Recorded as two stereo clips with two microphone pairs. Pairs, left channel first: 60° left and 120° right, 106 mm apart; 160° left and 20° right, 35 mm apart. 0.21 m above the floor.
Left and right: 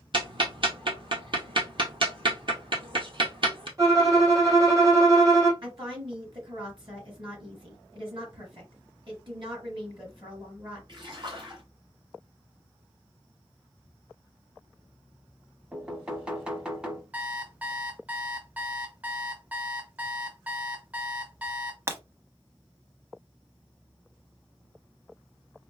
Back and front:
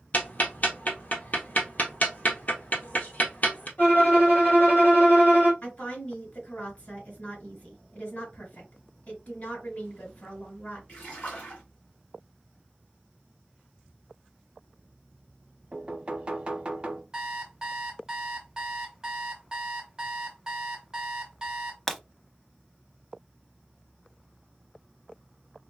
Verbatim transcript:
I find me the carrozza is not easy. It is not perfect. It do not remain good for a long ride.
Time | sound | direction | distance
0.1 | ticking | 155° right | 1.4 m
3.8 | a violin | 175° right | 2.5 m
5.6 | a woman speaking | 150° right | 4 m
10.9 | a splash | 150° right | 2.5 m
15.7 | knocking | 50° right | 0.9 m
17.1 | an alarm clock | 70° right | 0.8 m
21.9 | breaking glass | 125° right | 0.8 m